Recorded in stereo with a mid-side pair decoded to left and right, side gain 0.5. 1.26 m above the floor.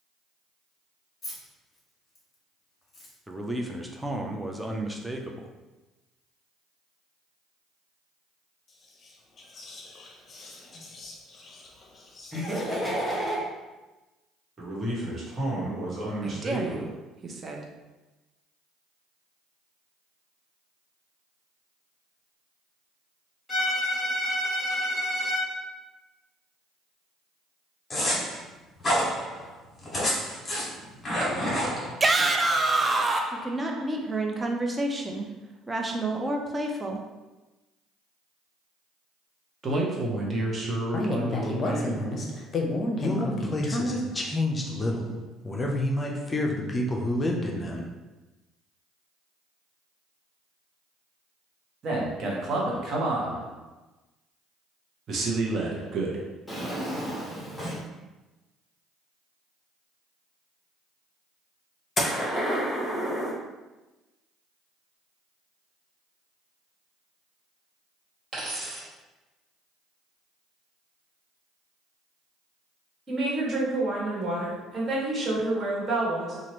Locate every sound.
1.2 s keys jangling: 40° left, 1.4 m
3.3 s a man speaking: straight ahead, 0.5 m
8.7 s whispering: 45° left, 0.7 m
12.3 s laughter: 10° left, 1.3 m
14.6 s a man speaking: 35° right, 1.5 m
16.2 s a woman speaking: 35° right, 0.6 m
23.5 s a violin: 20° left, 1.6 m
27.9 s a zipper: 30° left, 1.8 m
32.0 s a shout: 20° right, 0.5 m
33.3 s a woman speaking: 20° right, 0.6 m
39.6 s a man speaking: 35° right, 1.0 m
40.9 s a man speaking: 45° left, 0.7 m
43.0 s a man speaking: 25° left, 0.7 m
51.8 s a man speaking: 50° right, 1.1 m
55.1 s a man speaking: 45° right, 0.9 m
56.5 s a drawer: 15° left, 1.1 m
62.0 s a gunshot: 25° left, 1.2 m
68.3 s a dropped coin: 35° right, 1.7 m
73.1 s a woman speaking: 30° right, 1.6 m